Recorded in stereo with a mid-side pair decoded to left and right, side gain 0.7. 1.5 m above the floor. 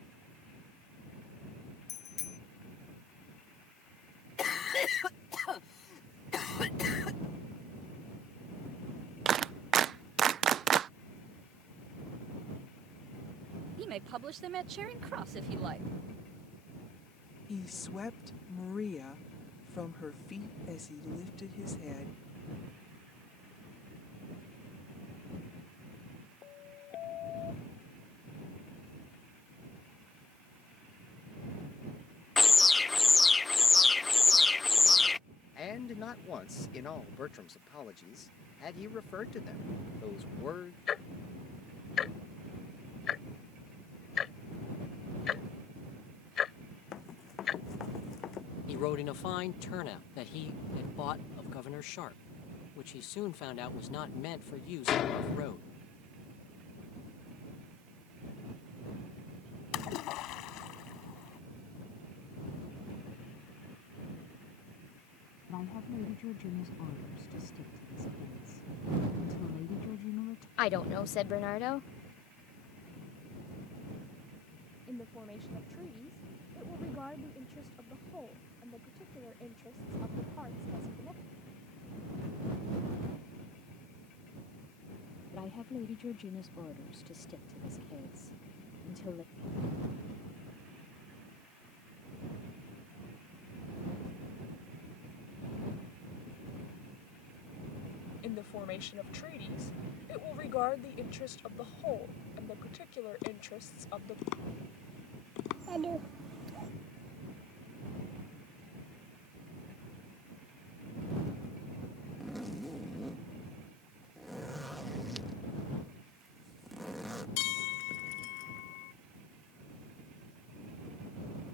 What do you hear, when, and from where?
1.9 s a bicycle bell: 45° left
4.4 s a cough: 35° left
9.2 s a clap: 40° right
13.8 s a woman speaking: 45° right
17.5 s a woman speaking: 25° left
26.4 s a siren: 50° left
32.4 s an alarm: 15° left
35.5 s a man speaking: 40° left
40.9 s ticking: 35° left
46.9 s running footsteps: 45° left
48.7 s a man speaking: 65° left
54.9 s a door slam: 45° left
59.7 s a splash: 55° left
65.5 s a woman speaking: 65° left
70.6 s a woman speaking: 65° left
74.9 s a woman speaking: 5° left
85.3 s a woman speaking: 35° left
98.2 s a woman speaking: 70° left
103.2 s tapping: 65° left
105.5 s a child speaking: 30° right
112.2 s a zipper: straight ahead
117.4 s a bell: 70° left